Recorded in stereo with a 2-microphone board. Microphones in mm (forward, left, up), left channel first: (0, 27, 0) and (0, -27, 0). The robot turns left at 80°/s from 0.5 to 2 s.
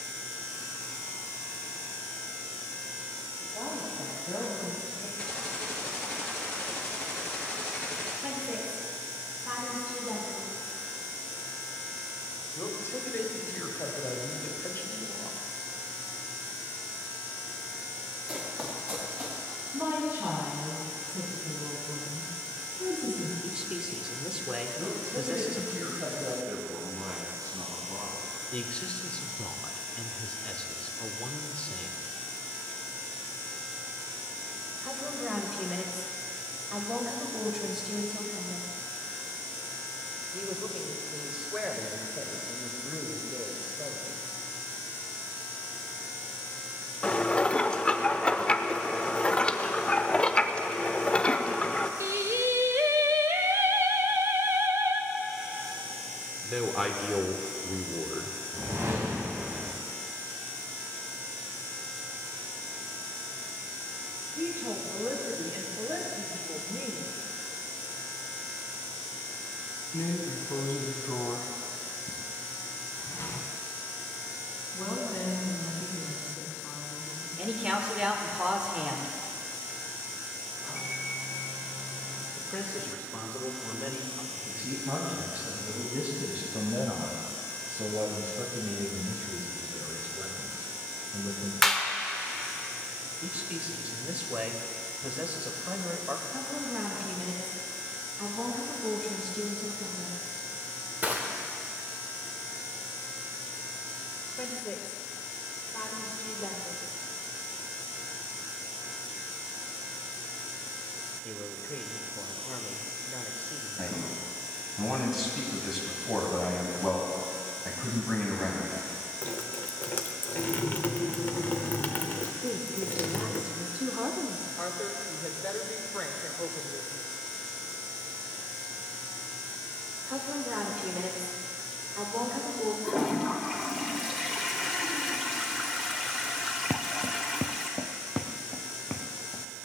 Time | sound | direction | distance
3.5 | a woman speaking | 30° left (ahead or behind) | 3 m
5.2 | typing on a keyboard | 20° left (ahead or behind) | 5.5 m
8.2 | a woman speaking | 30° right (ahead or behind) | 5.5 m
12.6 | a man speaking | 55° left (ahead or behind) | 2 m
18.3 | running footsteps | 30° right (ahead or behind) | 4.5 m
19.7 | a woman speaking | 40° right (ahead or behind) | 4.5 m
23.4 | a man speaking | 15° right (ahead or behind) | 1.2 m
24.8 | a man speaking | 60° right (ahead or behind) | 3 m
26.5 | a man speaking | 75° right (ahead or behind) | 4 m
28.5 | a man speaking | 25° left (ahead or behind) | 0.9 m
34.8 | a woman speaking | 5° right (ahead or behind) | 2 m
40.3 | a man speaking | 15° right (ahead or behind) | 1.6 m
47.0 | dishes clattering | 20° left (ahead or behind) | 0.5 m
52.0 | singing | 65° right (ahead or behind) | 0.7 m
56.4 | a man speaking | 5° right (ahead or behind) | 1.0 m
58.5 | a whoosh | 60° right (ahead or behind) | 1.7 m
64.3 | a woman speaking | 65° right (ahead or behind) | 2.5 m
69.9 | a drawer | 65° left (ahead or behind) | 1.5 m
74.7 | a woman speaking | 55° left (ahead or behind) | 3 m
77.4 | a man speaking | 20° right (ahead or behind) | 1.4 m
80.6 | a microwave | 35° right (ahead or behind) | 5.5 m
82.3 | a man speaking | 35° left (ahead or behind) | 1.8 m
84.3 | a man speaking | 30° right (ahead or behind) | 3.5 m
86.5 | a man speaking | 50° right (ahead or behind) | 2.5 m
91.6 | a clap | 5° left (ahead or behind) | 1.3 m
93.2 | a man speaking | 30° right (ahead or behind) | 1.5 m
96.3 | a woman speaking | 15° right (ahead or behind) | 2.5 m
101.0 | crushing | 35° right (ahead or behind) | 1.5 m
104.4 | a woman speaking | 40° left (ahead or behind) | 1.8 m
111.2 | a man speaking | 35° left (ahead or behind) | 1.3 m
113.8 | a man speaking | centre (ahead or behind) | 3 m
119.2 | dripping | 40° left (ahead or behind) | 0.9 m
122.4 | a woman speaking | 25° right (ahead or behind) | 0.9 m
124.6 | a woman speaking | 30° left (ahead or behind) | 1.3 m
130.1 | a woman speaking | 30° right (ahead or behind) | 1.6 m
132.8 | a toilet flushing | 10° right (ahead or behind) | 1.7 m
136.7 | footsteps | 45° right (ahead or behind) | 0.5 m